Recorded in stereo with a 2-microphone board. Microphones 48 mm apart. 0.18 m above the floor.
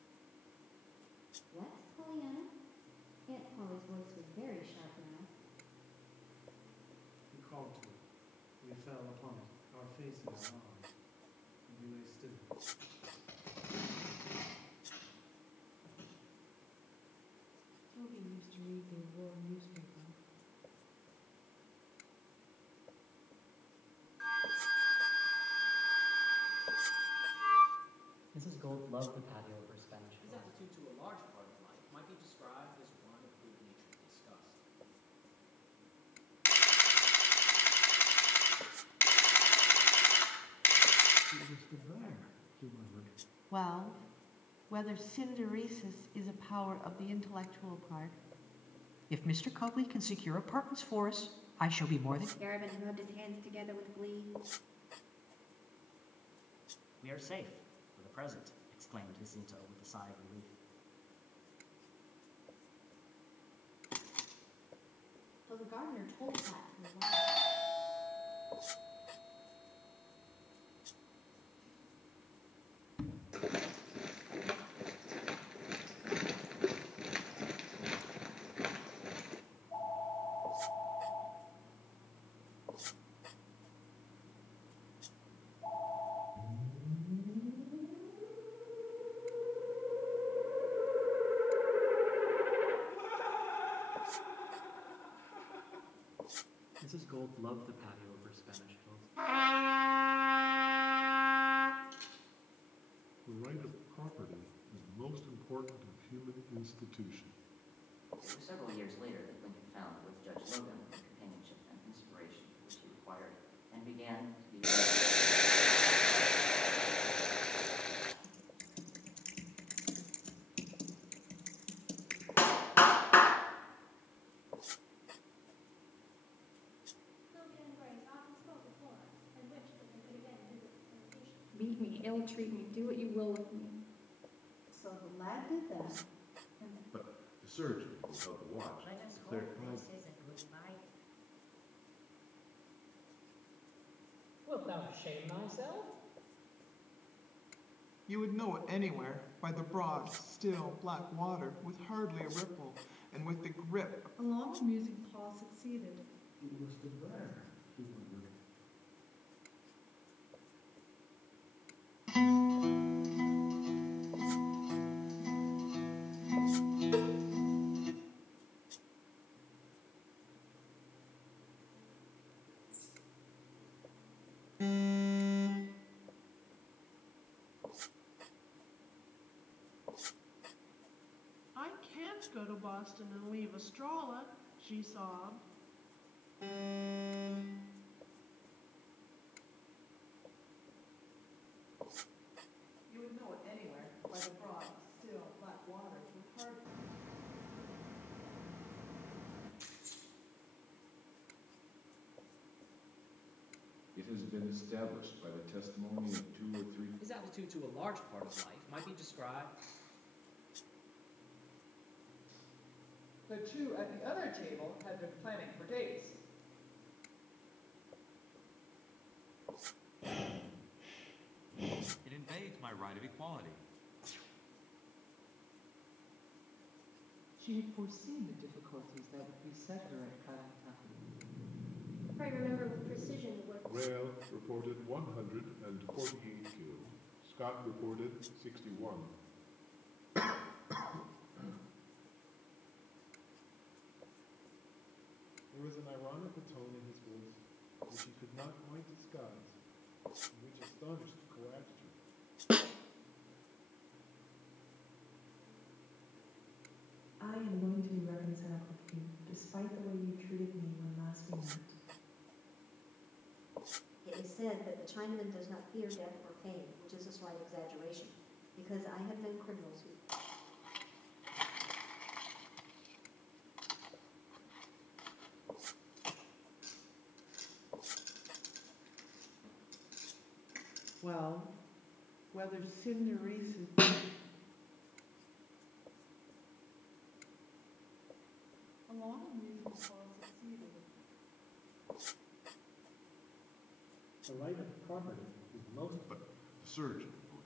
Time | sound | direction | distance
1.5 | a woman speaking | 10° right (ahead or behind) | 3 m
7.3 | a man speaking | 15° right (ahead or behind) | 4.5 m
12.8 | tape being pulled | 50° left (ahead or behind) | 6.5 m
17.9 | a woman speaking | 35° left (ahead or behind) | 4.5 m
24.2 | a flute | centre (ahead or behind) | 0.7 m
28.3 | a man speaking | 55° right (ahead or behind) | 4.5 m
30.2 | a man speaking | 5° right (ahead or behind) | 5.5 m
36.5 | a camera shutter | 55° left (ahead or behind) | 1.5 m
41.3 | a man speaking | 25° left (ahead or behind) | 1.6 m
43.5 | a woman speaking | 25° left (ahead or behind) | 1.3 m
49.1 | a man speaking | 15° left (ahead or behind) | 1.0 m
52.4 | a woman speaking | 50° right (ahead or behind) | 3 m
57.0 | a man speaking | centre (ahead or behind) | 1.5 m
63.9 | a camera shutter | 35° left (ahead or behind) | 0.9 m
65.5 | a woman speaking | 45° left (ahead or behind) | 4.5 m
67.0 | a doorbell | 5° left (ahead or behind) | 2.5 m
73.3 | a rattle | 15° right (ahead or behind) | 1.0 m
79.5 | a phone ringing | 80° left | 5.5 m
86.4 | a whoosh | 50° right (ahead or behind) | 4 m
92.9 | laughter | 65° left (ahead or behind) | 3 m
96.8 | a man speaking | 45° right (ahead or behind) | 2 m
99.2 | a trumpet | 35° right (ahead or behind) | 2.0 m
101.9 | a camera shutter | 60° right (ahead or behind) | 3.5 m
103.3 | a man speaking | 25° right (ahead or behind) | 1.7 m
108.2 | a man speaking | 5° right (ahead or behind) | 9.5 m
114.6 | boiling | 15° left (ahead or behind) | 0.6 m
118.2 | typing on a keyboard | 20° left (ahead or behind) | 1.2 m
122.4 | a clap | 55° left (ahead or behind) | 1.6 m
127.3 | a woman speaking | 10° right (ahead or behind) | 10 m
131.5 | a woman speaking | 40° left (ahead or behind) | 2 m
134.7 | a woman speaking | 65° left (ahead or behind) | 7.5 m
136.9 | a man speaking | 10° left (ahead or behind) | 2 m
138.8 | a man speaking | 55° left (ahead or behind) | 2.5 m
144.5 | a man speaking | 65° right (ahead or behind) | 6.5 m
148.1 | a woman speaking | centre (ahead or behind) | 1.3 m
154.2 | a woman speaking | 10° right (ahead or behind) | 2 m
156.4 | a man speaking | 30° left (ahead or behind) | 7.5 m
162.1 | a guitar | 15° right (ahead or behind) | 1.6 m
166.9 | a cowbell | 55° right (ahead or behind) | 2.5 m
172.7 | a bird | 40° right (ahead or behind) | 2.5 m
174.6 | an alarm | 65° right (ahead or behind) | 3.5 m
181.6 | a woman speaking | 25° right (ahead or behind) | 1.5 m
186.4 | an alarm | 65° right (ahead or behind) | 8 m
192.9 | a woman speaking | 20° left (ahead or behind) | 9.5 m
196.7 | a hiss | 65° right (ahead or behind) | 2.5 m
199.6 | keys jangling | 75° right (ahead or behind) | 3.5 m
204.0 | a man speaking | 75° right (ahead or behind) | 5.5 m
207.0 | a man speaking | 10° right (ahead or behind) | 2.5 m
209.6 | chewing | 45° right (ahead or behind) | 9 m
213.3 | a woman speaking | 25° left (ahead or behind) | 7 m
220.0 | breathing | 5° right (ahead or behind) | 0.7 m
222.1 | a man speaking | 15° right (ahead or behind) | 1.1 m
224.0 | a gunshot | 75° right (ahead or behind) | 2.5 m
227.4 | a woman speaking | 80° right | 6 m
230.8 | breathing | centre (ahead or behind) | 1.8 m
232.2 | a woman speaking | 30° right (ahead or behind) | 9 m
233.7 | a man speaking | 70° right (ahead or behind) | 3.5 m
240.2 | a cough | 60° right (ahead or behind) | 3 m
245.5 | a man speaking | 55° left (ahead or behind) | 3 m
252.5 | a snare drum | 25° right (ahead or behind) | 0.5 m
257.2 | a woman speaking | 35° left (ahead or behind) | 9.5 m
264.1 | a woman speaking | 5° left (ahead or behind) | 6.5 m
270.1 | knocking | 30° left (ahead or behind) | 0.9 m
276.6 | tapping | 45° right (ahead or behind) | 2 m
281.0 | a woman speaking | 50° left (ahead or behind) | 2.5 m
283.8 | a snare drum | 35° left (ahead or behind) | 1.0 m
288.9 | a woman speaking | 65° right (ahead or behind) | 5 m
294.3 | a man speaking | 65° left (ahead or behind) | 5 m
296.1 | a man speaking | 20° left (ahead or behind) | 1.7 m